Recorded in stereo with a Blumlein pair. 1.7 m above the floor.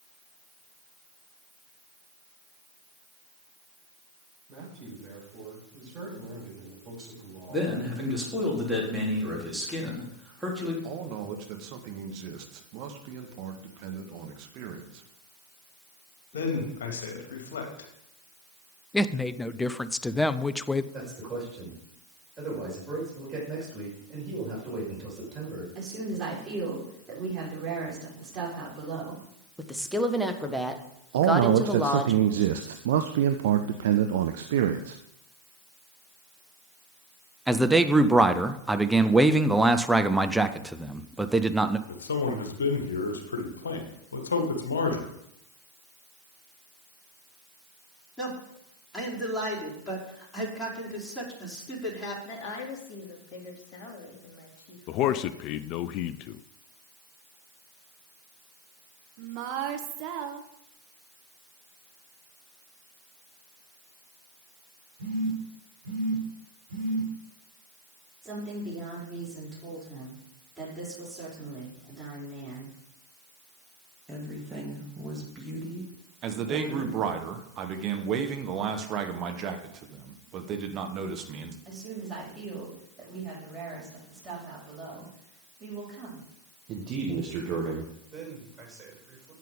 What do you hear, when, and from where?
4.5 s a man speaking: 35° right, 6.5 m
7.5 s a man speaking: 5° right, 4 m
10.8 s a man speaking: 45° right, 1.7 m
16.3 s a man speaking: 60° left, 2.5 m
18.9 s a woman speaking: 5° left, 0.6 m
20.9 s a man speaking: 20° right, 6 m
25.8 s a woman speaking: 30° right, 5.5 m
29.6 s a woman speaking: straight ahead, 1.4 m
31.1 s a man speaking: 55° right, 0.6 m
37.5 s a man speaking: 5° right, 0.7 m
41.9 s a man speaking: 65° left, 1.8 m
48.2 s a man speaking: 5° left, 4 m
52.2 s a woman speaking: 35° left, 3 m
54.9 s a man speaking: 40° left, 0.5 m
59.2 s a woman speaking: 45° right, 1.6 m
65.0 s a phone buzzing: 65° right, 7 m
68.2 s a woman speaking: 15° right, 6 m
74.1 s a woman speaking: 10° right, 2.0 m
76.2 s a man speaking: 35° right, 1.4 m
81.7 s a woman speaking: 25° right, 7 m
86.7 s a man speaking: 35° right, 1.6 m
88.1 s a man speaking: 20° right, 7 m